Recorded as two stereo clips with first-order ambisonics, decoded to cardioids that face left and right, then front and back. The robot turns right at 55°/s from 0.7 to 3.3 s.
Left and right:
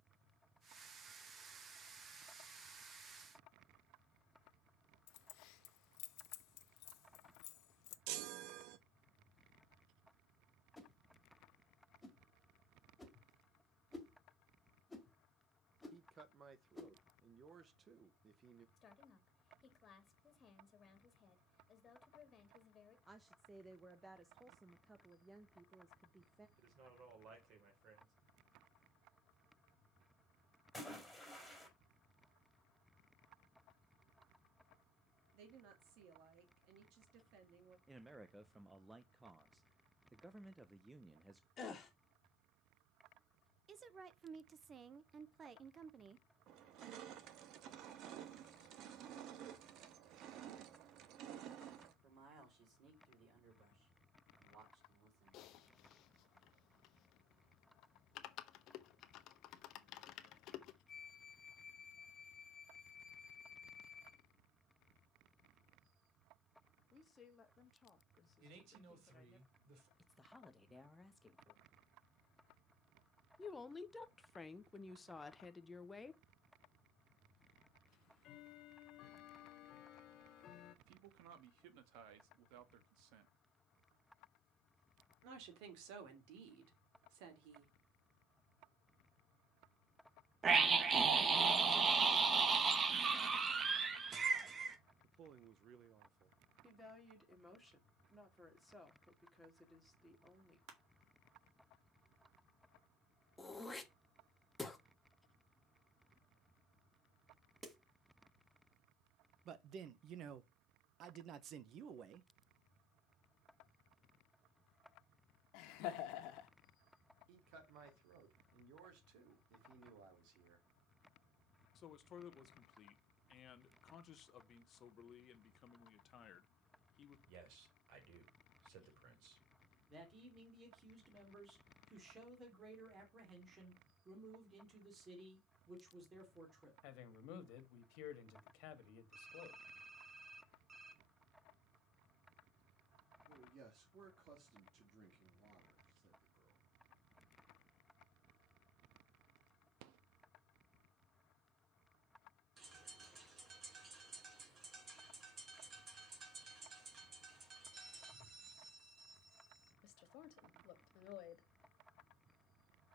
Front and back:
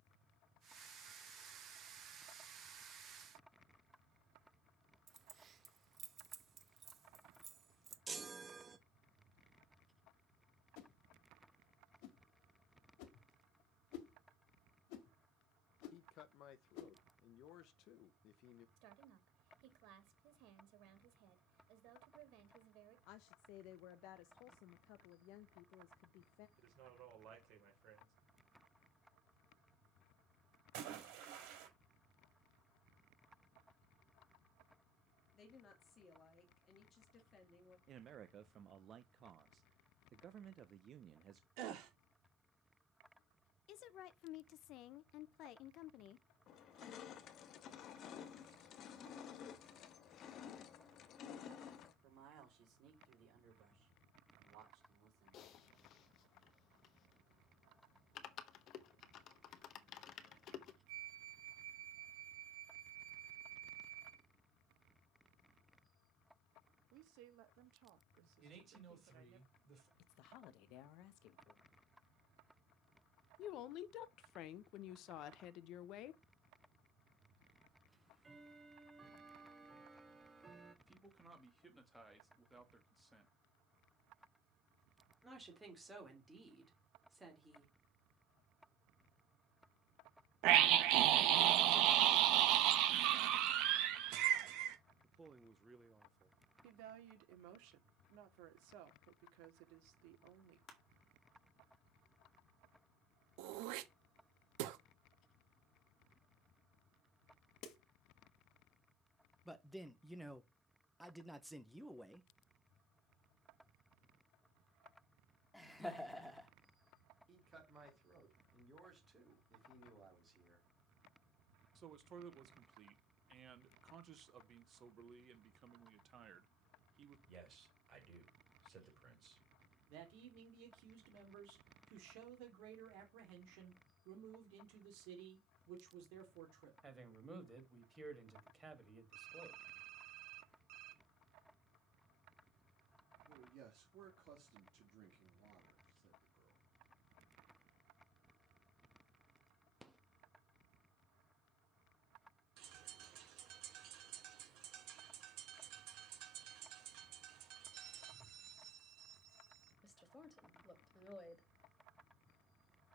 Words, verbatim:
He cut my throat, and yours too, if he knew. Starting up, he clasped his hands around his head, as though to prevent his very... I should say they were about as wholesome a couple of young people as could be found. It is not at all likely, my friends. They do not see alike, and each is defending what... In America, from a like cause, the government of the Union has... Is it right for me to sing and play in company? For a mile, she sneaked through the underbrush and watched and listened. We say let them talk. In eighteen oh three, the f- it's the holiday they are asking for. You only ducked, Frank, when you saw it headed your way. People cannot be hypnotized without their consent. I should think so, indeed, said he. The pulling was really awful. He valued emotion, not for itself, but because it is the only... But then, you know, I did not send you away. He cut my throat, and yours too, if he knew I was here. So his toilet was complete, and conscious of being soberly and becomingly attired, he would... Yes, I do, said the prince. That evening the accused members, to show the greater apprehension, removed into the city, which was their fortress. Having removed it, we peered into the cavity it disclosed. Oh, yes, we're accustomed to drinking water, said the girl. Mister Thornton looked annoyed.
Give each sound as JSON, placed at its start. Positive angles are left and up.
{"t": 5.1, "sound": "keys jangling", "azimuth_deg": 115, "distance_m": 0.7}
{"t": 8.1, "sound": "a chime", "azimuth_deg": -105, "distance_m": 0.8}
{"t": 10.8, "sound": "a whoosh", "azimuth_deg": 10, "distance_m": 1.4}
{"t": 15.9, "sound": "a man speaking", "azimuth_deg": -30, "distance_m": 0.8}
{"t": 18.8, "sound": "a woman speaking", "azimuth_deg": 155, "distance_m": 2.5}
{"t": 23.1, "sound": "a woman speaking", "azimuth_deg": -10, "distance_m": 0.6}
{"t": 26.6, "sound": "a man speaking", "azimuth_deg": -140, "distance_m": 4.0}
{"t": 30.7, "sound": "a splash", "azimuth_deg": 180, "distance_m": 4.5}
{"t": 35.3, "sound": "a woman speaking", "azimuth_deg": -60, "distance_m": 2.5}
{"t": 37.9, "sound": "a man speaking", "azimuth_deg": -165, "distance_m": 0.6}
{"t": 41.6, "sound": "a gasp", "azimuth_deg": 155, "distance_m": 2.0}
{"t": 43.7, "sound": "a woman speaking", "azimuth_deg": -30, "distance_m": 0.6}
{"t": 46.5, "sound": "crushing", "azimuth_deg": -50, "distance_m": 1.0}
{"t": 52.0, "sound": "a man speaking", "azimuth_deg": -135, "distance_m": 4.5}
{"t": 55.3, "sound": "typing on a keyboard", "azimuth_deg": 50, "distance_m": 0.9}
{"t": 60.9, "sound": "a flute", "azimuth_deg": 155, "distance_m": 2.0}
{"t": 66.9, "sound": "a woman speaking", "azimuth_deg": 160, "distance_m": 1.7}
{"t": 68.4, "sound": "a man speaking", "azimuth_deg": -115, "distance_m": 4.0}
{"t": 70.0, "sound": "a woman speaking", "azimuth_deg": 10, "distance_m": 0.9}
{"t": 73.4, "sound": "a woman speaking", "azimuth_deg": 15, "distance_m": 0.7}
{"t": 77.9, "sound": "ticking", "azimuth_deg": 105, "distance_m": 1.0}
{"t": 80.8, "sound": "a man speaking", "azimuth_deg": -95, "distance_m": 1.8}
{"t": 85.2, "sound": "a woman speaking", "azimuth_deg": -100, "distance_m": 2.5}
{"t": 90.4, "sound": "a scream", "azimuth_deg": -160, "distance_m": 1.4}
{"t": 95.0, "sound": "a man speaking", "azimuth_deg": -110, "distance_m": 0.7}
{"t": 96.6, "sound": "a woman speaking", "azimuth_deg": -175, "distance_m": 2.0}
{"t": 100.7, "sound": "crushing", "azimuth_deg": -65, "distance_m": 2.0}
{"t": 103.4, "sound": "throat clearing", "azimuth_deg": 175, "distance_m": 1.1}
{"t": 107.6, "sound": "a snare drum", "azimuth_deg": -20, "distance_m": 1.3}
{"t": 109.5, "sound": "a man speaking", "azimuth_deg": -90, "distance_m": 0.9}
{"t": 115.5, "sound": "laughter", "azimuth_deg": 85, "distance_m": 1.6}
{"t": 117.3, "sound": "a man speaking", "azimuth_deg": -105, "distance_m": 3.5}
{"t": 121.8, "sound": "a man speaking", "azimuth_deg": 135, "distance_m": 1.1}
{"t": 127.3, "sound": "a man speaking", "azimuth_deg": -115, "distance_m": 3.5}
{"t": 129.9, "sound": "a man speaking", "azimuth_deg": -160, "distance_m": 2.5}
{"t": 136.8, "sound": "a man speaking", "azimuth_deg": 105, "distance_m": 1.7}
{"t": 139.1, "sound": "typing on a keyboard", "azimuth_deg": -160, "distance_m": 1.1}
{"t": 143.2, "sound": "a man speaking", "azimuth_deg": -145, "distance_m": 2.0}
{"t": 149.8, "sound": "a rattle", "azimuth_deg": -90, "distance_m": 0.8}
{"t": 152.6, "sound": "a bird", "azimuth_deg": -155, "distance_m": 2.5}
{"t": 157.7, "sound": "a bell", "azimuth_deg": -130, "distance_m": 5.0}
{"t": 159.8, "sound": "a woman speaking", "azimuth_deg": 80, "distance_m": 1.9}